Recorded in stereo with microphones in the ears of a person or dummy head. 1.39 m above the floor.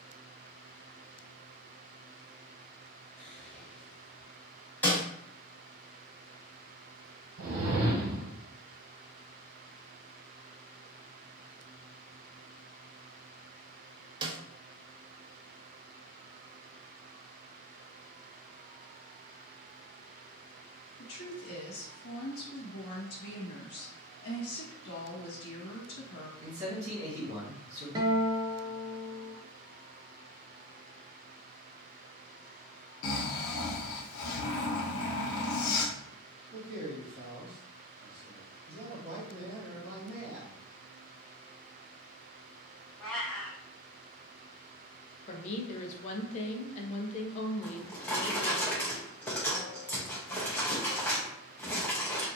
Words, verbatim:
The truth is, Florence was born to be a nurse, and a sick doll was dearer to her. In seventeen eighty-one, Sir... Look here, you fellas. Is that a black man or am I mad? For me, there is one thing and one thing only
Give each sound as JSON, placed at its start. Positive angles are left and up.
{"t": 3.2, "sound": "whispering", "side_deg": 5, "distance_m": 0.6}
{"t": 4.8, "sound": "a snare drum", "side_deg": 10, "distance_m": 1.9}
{"t": 7.4, "sound": "a whoosh", "side_deg": -70, "distance_m": 1.0}
{"t": 14.2, "sound": "a snare drum", "side_deg": -25, "distance_m": 0.6}
{"t": 21.0, "sound": "a woman speaking", "side_deg": 55, "distance_m": 1.6}
{"t": 26.4, "sound": "a man speaking", "side_deg": -40, "distance_m": 1.8}
{"t": 27.9, "sound": "a guitar", "side_deg": -20, "distance_m": 0.9}
{"t": 33.0, "sound": "snoring", "side_deg": 75, "distance_m": 0.9}
{"t": 36.5, "sound": "a man speaking", "side_deg": -30, "distance_m": 1.9}
{"t": 43.0, "sound": "a cat meowing", "side_deg": 5, "distance_m": 0.6}
{"t": 45.3, "sound": "a woman speaking", "side_deg": 40, "distance_m": 0.8}
{"t": 47.6, "sound": "a drawer", "side_deg": 10, "distance_m": 0.9}